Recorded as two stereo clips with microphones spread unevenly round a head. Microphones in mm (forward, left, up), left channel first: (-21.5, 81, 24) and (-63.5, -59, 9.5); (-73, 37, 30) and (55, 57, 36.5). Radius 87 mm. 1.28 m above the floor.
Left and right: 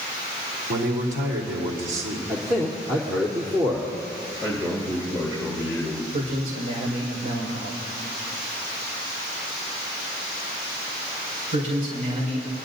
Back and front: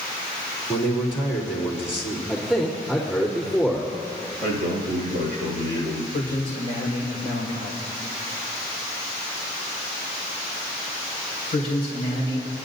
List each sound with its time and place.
0.7 s a man speaking: 95° right, 3 m
2.3 s a man speaking: 80° right, 2.5 m
4.4 s a man speaking: 35° right, 5 m
6.1 s a man speaking: 130° right, 5.5 m
11.5 s a man speaking: 115° right, 6 m